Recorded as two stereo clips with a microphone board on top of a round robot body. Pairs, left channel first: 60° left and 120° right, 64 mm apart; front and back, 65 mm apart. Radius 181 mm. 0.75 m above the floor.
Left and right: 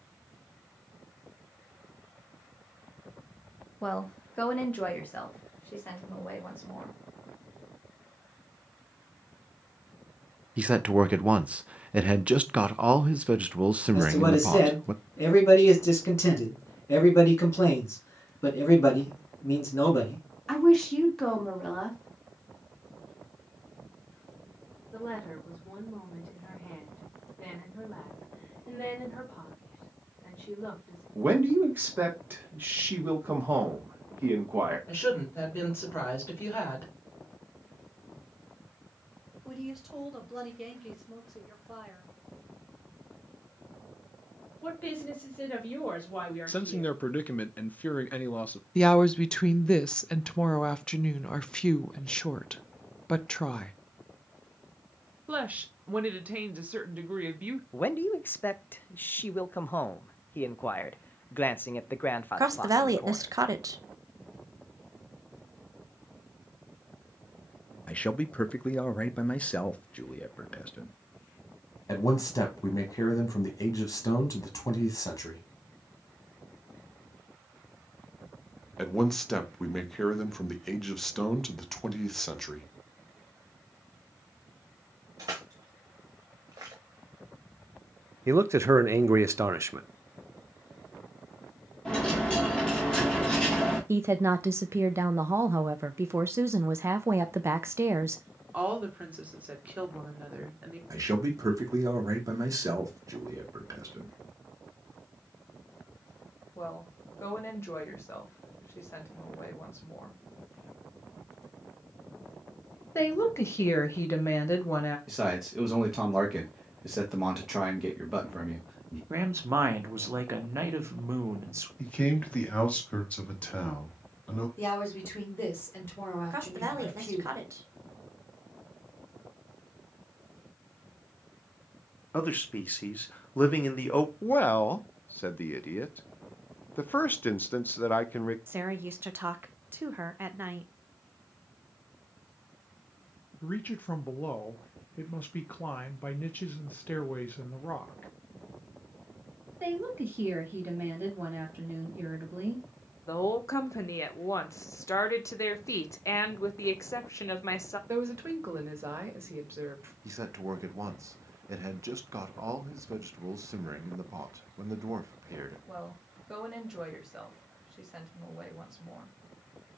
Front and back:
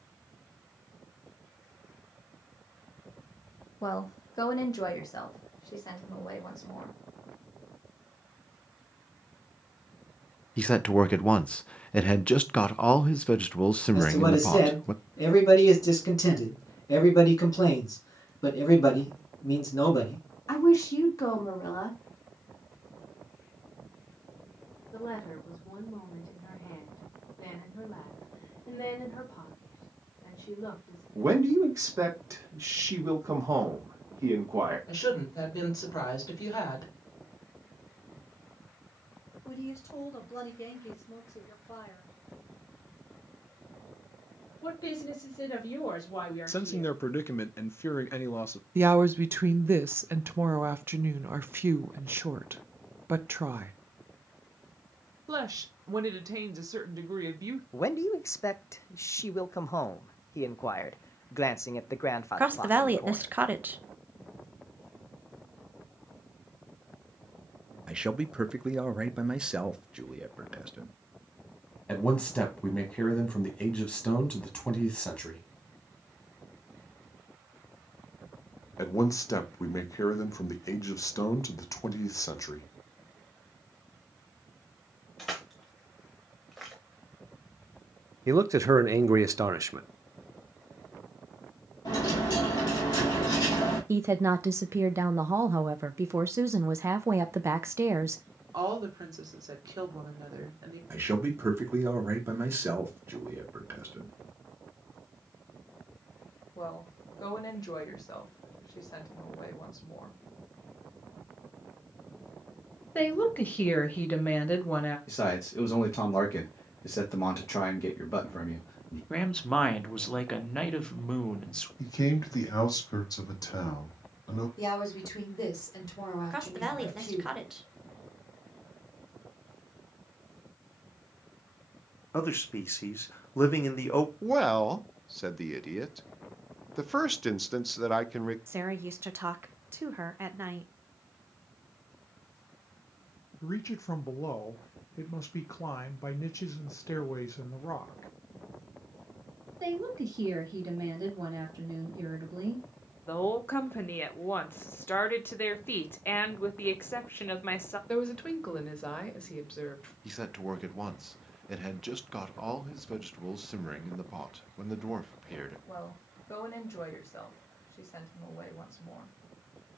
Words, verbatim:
Well, go and enjoy yourself. She sent him away once more. He set to work at once, and had just got all his vegetables simmering in the pot. Said, what? Everybody is discontented. Everybody complains. But everybody means nobody. I wish you'd go, Marilla. The letter was one moment in her hand, then in her lap, and then in her pocket, and she looked as if... When do you expect she will come home? He inquired. I shouldn't have been surprised if you had. When he is told a bloody Yankee smokes at your fire. What business is it of yours why we are Sensing here? Their predicament and fearing any loss of... The hours between this and tomorrow afternoon are few and short, but try. Flesh, when it attains a certain degree of beauty... When do you expect she will come home? He inquired, glancing at the grandfather. Across the valley at Nest Cottage. I shall be perfectly all right by myself, Juliet protested. At one step, we may carry them from the age of stone to the twentieth century. At one step, we may carry them from the age of stone to the twentieth century. He looked at her in angry astonishment. Heath had not disappeared down the hall, however, before Susan was halfway up the back stairs. All the princesses had killed one another, and they... I shall be perfectly all right by myself, Juliet protested. Well, go and enjoy yourself. She sent him away once more. Say, look here, he demanded one after... Besides, it was only Tom Larkin who set them on to try and get your button from you. Graham's mind was like a night of moon. And he came to the outskirts of a town. An the hours between this and tomorrow afternoon. Across the valley at Nest Cottage. Other species living in the oak... Well, said the idiot, the first instance that I can... Re Sarah used to talk to her at night. To reach it from below, it must be climbed by niches and stairways in the rock. Say, look here, he demanded one afternoon irritably. The whole company at once started to their feet, and with the exception of myself... There was a twinkle in his eye as he observed. He set to work at once, and had just got all his vegetables simmering in the pot when the dwarf appeared. Well, go and enjoy yourself. She sent him away once more.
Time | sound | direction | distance
3.8 | a woman speaking | 15° right | 0.9 m
10.6 | a man speaking | 60° right | 0.5 m
13.9 | a man speaking | 15° left | 2 m
20.5 | a woman speaking | 25° right | 2 m
24.9 | a woman speaking | 5° right | 2 m
31.1 | a man speaking | 175° right | 1.4 m
34.9 | a woman speaking | 5° left | 3 m
39.5 | a woman speaking | 35° right | 2.5 m
44.6 | a woman speaking | 5° right | 2.5 m
46.5 | a man speaking | 10° left | 0.6 m
48.8 | a woman speaking | 135° left | 0.5 m
55.3 | a woman speaking | 175° left | 0.7 m
57.7 | a man speaking | 10° left | 0.5 m
62.4 | a woman speaking | 120° right | 0.7 m
67.9 | a man speaking | 115° left | 0.6 m
71.9 | a man speaking | 65° left | 1.1 m
78.8 | a man speaking | 25° right | 0.9 m
85.2 | crushing | 85° right | 0.6 m
88.3 | a man speaking | 160° right | 0.5 m
91.8 | a dropped coin | 20° right | 2 m
93.9 | a woman speaking | 155° right | 0.7 m
98.5 | a woman speaking | 170° left | 1.6 m
100.9 | a man speaking | 140° right | 1.4 m
106.5 | a woman speaking | 10° left | 1.7 m
113.0 | a woman speaking | 50° left | 1.3 m
115.1 | a man speaking | 35° right | 1.0 m
119.1 | a man speaking | 75° right | 1.1 m
121.8 | a man speaking | 10° right | 1.4 m
124.6 | a woman speaking | 5° left | 3 m
126.3 | a woman speaking | 100° right | 1.4 m
132.1 | a man speaking | 15° left | 1.0 m
134.2 | a man speaking | 90° left | 0.6 m
138.5 | a woman speaking | 155° right | 0.9 m
143.4 | a man speaking | 5° left | 0.7 m
149.6 | a woman speaking | 175° right | 1.9 m
153.1 | a woman speaking | 45° left | 0.9 m
157.9 | a woman speaking | 75° right | 1.3 m
160.0 | a man speaking | 95° right | 0.9 m
165.7 | a woman speaking | 40° right | 2 m